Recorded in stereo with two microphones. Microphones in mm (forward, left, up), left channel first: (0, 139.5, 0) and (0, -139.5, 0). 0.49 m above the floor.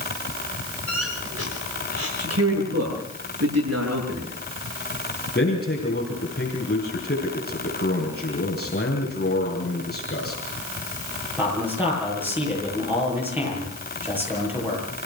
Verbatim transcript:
She carried the book, but did not open it. Then he'd take a look at the pink and blue certificates of the Corona Jewel and slam the drawer on them in disgust. Bob Mustapha was seated with an awl in his hand, just going to work.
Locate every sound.
0.9 s a squeak: 50° right (ahead or behind), 8 m
2.2 s a man speaking: 60° right (ahead or behind), 8.5 m
5.3 s a man speaking: 35° left (ahead or behind), 4 m
11.4 s a man speaking: 5° right (ahead or behind), 9 m